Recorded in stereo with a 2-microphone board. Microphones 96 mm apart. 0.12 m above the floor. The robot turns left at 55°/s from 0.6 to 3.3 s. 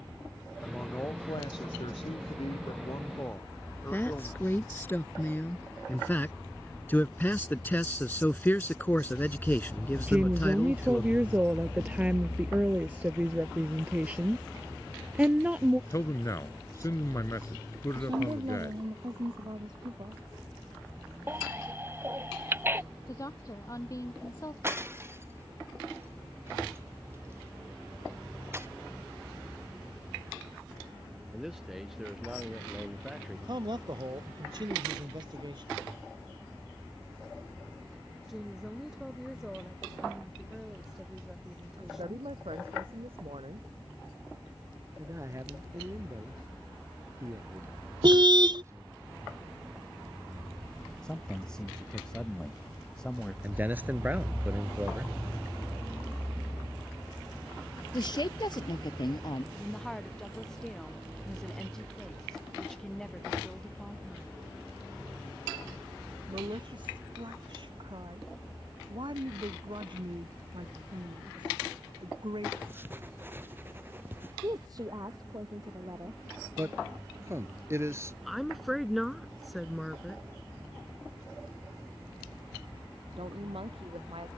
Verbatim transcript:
Among all classes, there seems to be but one bar. That's great stuff, man. In fact, to have passed the tests of so fierce a course of education gives Jane them a title to... Jane was only twelve years old at the time of the earliest of these representations, and not more... Tell them now. Send them my message. Put it up on the jag. In the presence of all these people. The doctor, on being consulted... In this stage, there is not yet manufacturing. Tom left the hole and continued his investigation. Jane was only twelve years old at the time of the earliest of these representations. I studied my French lesson this morning, and I haven't been in those. He Something seemed to tick suddenly, somewhere. And Denniston Brown put in Clover. The shape doesn't make a thing on. In the heart of Douglas Dale is an empty place which can never be filled upon earth. Malicious flesh, she cried. Why did they grudge me my kingdom? The great... Did she ask, pointing to the letter? But, um, it is... I'm afraid not, said Margaret. Don't you monkey with my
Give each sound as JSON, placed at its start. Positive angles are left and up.
{"t": 0.6, "sound": "a man speaking", "azimuth_deg": 175}
{"t": 3.9, "sound": "a woman speaking", "side_deg": 20}
{"t": 5.9, "sound": "a man speaking", "side_deg": 20}
{"t": 10.1, "sound": "a woman speaking", "side_deg": -15}
{"t": 15.9, "sound": "a man speaking", "side_deg": 35}
{"t": 17.9, "sound": "a woman speaking", "side_deg": -50}
{"t": 21.3, "sound": "a baby crying", "side_deg": -25}
{"t": 23.1, "sound": "a woman speaking", "side_deg": 35}
{"t": 24.6, "sound": "breaking glass", "side_deg": -25}
{"t": 31.3, "sound": "a man speaking", "side_deg": -5}
{"t": 33.5, "sound": "a man speaking", "side_deg": -50}
{"t": 38.3, "sound": "a woman speaking", "side_deg": -5}
{"t": 41.8, "sound": "a woman speaking", "side_deg": -75}
{"t": 45.0, "sound": "a man speaking", "side_deg": -30}
{"t": 48.0, "sound": "a car horn", "side_deg": -50}
{"t": 51.0, "sound": "a man speaking", "side_deg": 5}
{"t": 53.4, "sound": "a man speaking", "side_deg": -20}
{"t": 57.9, "sound": "a woman speaking", "side_deg": 50}
{"t": 59.5, "sound": "a woman speaking", "side_deg": 5}
{"t": 66.3, "sound": "a woman speaking", "side_deg": -55}
{"t": 72.6, "sound": "writing", "side_deg": -25}
{"t": 74.4, "sound": "a woman speaking", "side_deg": -40}
{"t": 76.6, "sound": "a man speaking", "side_deg": -30}
{"t": 78.3, "sound": "a woman speaking", "side_deg": 0}
{"t": 83.1, "sound": "a woman speaking", "side_deg": -70}